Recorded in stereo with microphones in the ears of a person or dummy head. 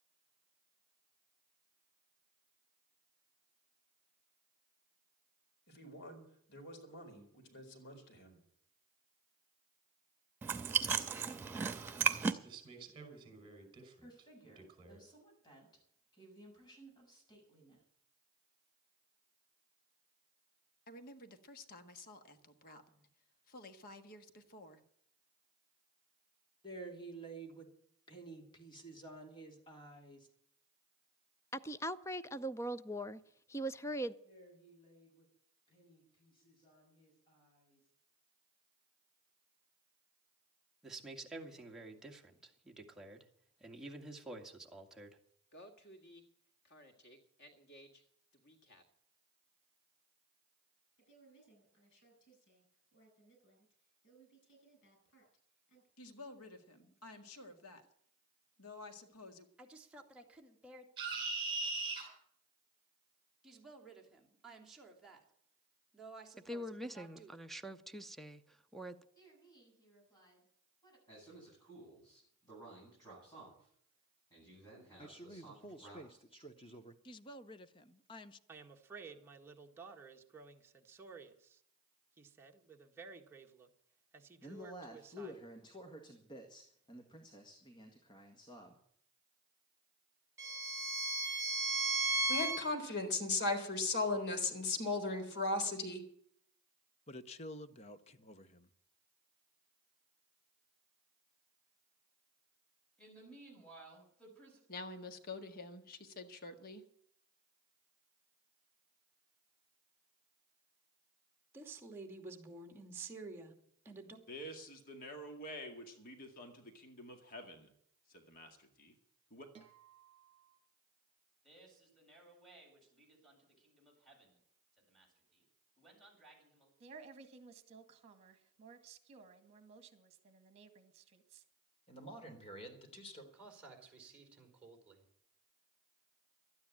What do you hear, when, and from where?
5.7 s a man speaking: 70° left (ahead or behind), 4 m
10.4 s chewing: 10° right (ahead or behind), 0.7 m
12.4 s a man speaking: 30° right (ahead or behind), 5.5 m
14.0 s a woman speaking: 25° left (ahead or behind), 7.5 m
20.9 s a woman speaking: 55° left (ahead or behind), 1.5 m
26.6 s a woman speaking: 25° left (ahead or behind), 3 m
31.5 s a woman speaking: 15° left (ahead or behind), 0.5 m
34.2 s a woman speaking: 30° left (ahead or behind), 6.5 m
40.8 s a man speaking: 5° right (ahead or behind), 2 m
45.5 s a man speaking: 60° left (ahead or behind), 1.9 m
51.0 s a woman speaking: 70° left (ahead or behind), 8.5 m
56.0 s a woman speaking: 85° left, 2.0 m
59.6 s a woman speaking: 5° right (ahead or behind), 2 m
61.0 s a scream: 30° right (ahead or behind), 6 m
63.4 s a woman speaking: centre (ahead or behind), 3 m
66.4 s a woman speaking: centre (ahead or behind), 0.7 m
69.2 s a woman speaking: 25° left (ahead or behind), 8 m
71.1 s a man speaking: 20° left (ahead or behind), 9.5 m
75.0 s a man speaking: 25° left (ahead or behind), 0.8 m
77.0 s a woman speaking: 30° left (ahead or behind), 0.8 m
78.5 s a woman speaking: 15° right (ahead or behind), 1.7 m
84.4 s a man speaking: 25° left (ahead or behind), 1.7 m
90.4 s a violin: 15° right (ahead or behind), 4 m
92.3 s a woman speaking: 65° left (ahead or behind), 3.5 m
97.1 s a man speaking: 35° left (ahead or behind), 0.9 m
103.0 s a woman speaking: 5° left (ahead or behind), 5.5 m
104.7 s a woman speaking: 55° left (ahead or behind), 1.7 m
111.5 s a woman speaking: 15° right (ahead or behind), 2.5 m
114.3 s a man speaking: 50° left (ahead or behind), 2 m
119.5 s a guitar: 35° right (ahead or behind), 6 m
121.4 s a man speaking: centre (ahead or behind), 8 m
126.8 s a woman speaking: 40° right (ahead or behind), 2 m
131.9 s a man speaking: 35° left (ahead or behind), 3 m
133.3 s a man speaking: 10° right (ahead or behind), 4.5 m